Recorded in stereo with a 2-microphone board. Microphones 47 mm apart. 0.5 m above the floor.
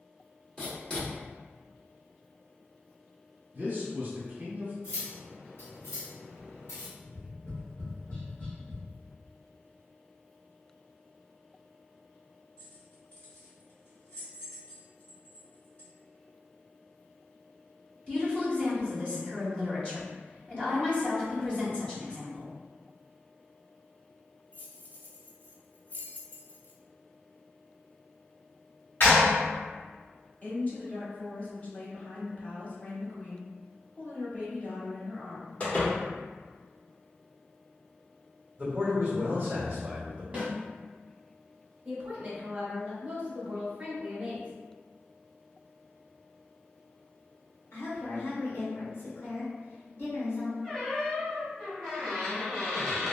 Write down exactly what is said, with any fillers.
This was the king of... Beautiful examples of this occur in literature, and I myself can present such an example. Into the dark forest which lay behind the palace ran the queen, holding her baby daughter in her arms. The porter was well satisfied with the plan. The appointment, however, left most of the world frankly amazed. I hope you are hungry, Edward, said Clara. Dinner is on.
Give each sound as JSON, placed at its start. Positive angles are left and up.
{"t": 0.6, "sound": "writing", "side_deg": 25, "distance_m": 1.5}
{"t": 3.5, "sound": "a man speaking", "side_deg": -45, "distance_m": 1.0}
{"t": 4.8, "sound": "cutlery clinking", "side_deg": 50, "distance_m": 1.9}
{"t": 7.0, "sound": "tapping", "side_deg": 35, "distance_m": 1.2}
{"t": 12.6, "sound": "keys jangling", "side_deg": 40, "distance_m": 1.8}
{"t": 18.1, "sound": "a woman speaking", "side_deg": 25, "distance_m": 1.1}
{"t": 24.5, "sound": "keys jangling", "side_deg": 40, "distance_m": 0.6}
{"t": 29.0, "sound": "a clap", "side_deg": 55, "distance_m": 1.5}
{"t": 30.4, "sound": "a woman speaking", "side_deg": 35, "distance_m": 1.0}
{"t": 35.6, "sound": "a door slam", "side_deg": 30, "distance_m": 0.8}
{"t": 38.6, "sound": "a man speaking", "side_deg": -20, "distance_m": 1.1}
{"t": 40.3, "sound": "a snare drum", "side_deg": -30, "distance_m": 1.3}
{"t": 41.9, "sound": "a woman speaking", "side_deg": -30, "distance_m": 0.9}
{"t": 47.7, "sound": "a woman speaking", "side_deg": 65, "distance_m": 1.9}
{"t": 50.6, "sound": "a squeak", "side_deg": 10, "distance_m": 1.0}